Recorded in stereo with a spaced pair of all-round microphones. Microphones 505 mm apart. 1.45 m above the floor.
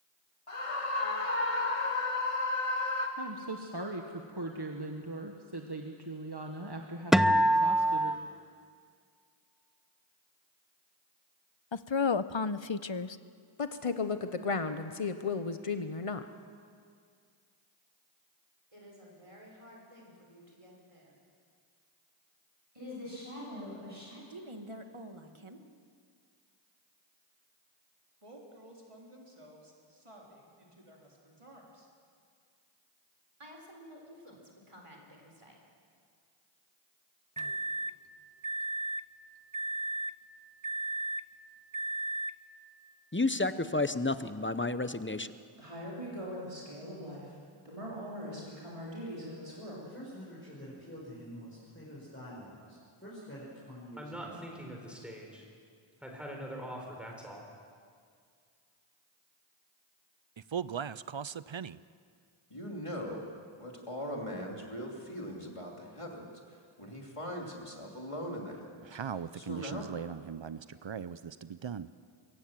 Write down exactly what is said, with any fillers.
"I'm so sorry for poor dear Lindor," said Lady Juliana after having exhausted her. A throw upon the features. "Let's take a look at the ground and see if Will was dreaming or not." "It is a very hard thing for you to get there." "It is the shadow of a shadow." "Do you mean they're all like him?" Both girls flung themselves, sobbing, into their husbands' arms. "I have some little influence with Conrad Bickersdyke." "You sacrifice nothing by my resignation." "The higher we go in the scale of life, the more onerous become our duties in this world." The first literature that appealed to him was Plato's Dialogues. First read it twenty years I'm not later. Thinking of the stage. I've had another offer, that's all." A full glass costs a penny. "You know what are a man's real feelings about the heavens when he finds himself alone in the heavens." How, with the conditions laid on him by Mister Gray, was this to be done?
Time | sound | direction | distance
0.5 | a scream | 80° left | 1.4 m
3.2 | a woman speaking | 45° right (ahead or behind) | 1.3 m
7.1 | a guitar | centre (ahead or behind) | 0.5 m
11.7 | a woman speaking | 55° left (ahead or behind) | 0.7 m
13.6 | a woman speaking | 80° left | 0.9 m
18.7 | a woman speaking | 80° right | 6 m
22.8 | a woman speaking | 90° right | 10 m
24.3 | a woman speaking | 65° right (ahead or behind) | 1.5 m
28.2 | a woman speaking | 75° right (ahead or behind) | 4 m
33.4 | a woman speaking | 65° right (ahead or behind) | 4 m
37.4 | a microwave | 35° right (ahead or behind) | 0.7 m
43.1 | a man speaking | 20° left (ahead or behind) | 0.7 m
45.6 | a woman speaking | 85° right | 3.5 m
49.9 | a man speaking | 25° left (ahead or behind) | 5 m
54.0 | a man speaking | centre (ahead or behind) | 4 m
60.4 | a man speaking | 60° right (ahead or behind) | 0.5 m
62.5 | a man speaking | 75° left (ahead or behind) | 3 m
68.8 | a man speaking | 60° right (ahead or behind) | 0.5 m